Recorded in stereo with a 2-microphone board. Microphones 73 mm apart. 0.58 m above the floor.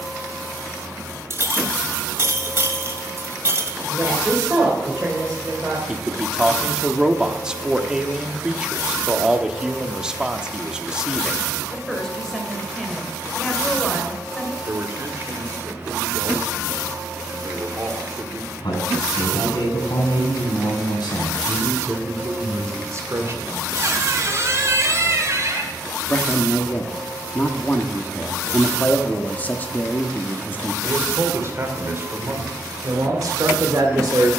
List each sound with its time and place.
1.3 s a clink: 40° right (ahead or behind), 1.5 m
3.8 s a woman speaking: 25° right (ahead or behind), 2.5 m
5.9 s a man speaking: 10° right (ahead or behind), 1.0 m
11.7 s a woman speaking: 5° left (ahead or behind), 3 m
14.7 s a man speaking: 40° right (ahead or behind), 1.7 m
18.6 s a man speaking: 75° left (ahead or behind), 5.5 m
21.4 s a man speaking: 45° right (ahead or behind), 1.8 m
23.7 s a squeak: 45° right (ahead or behind), 2 m
26.1 s a man speaking: 25° left (ahead or behind), 1.2 m
30.8 s a man speaking: 35° right (ahead or behind), 2.5 m
32.8 s a man speaking: 60° right (ahead or behind), 1.6 m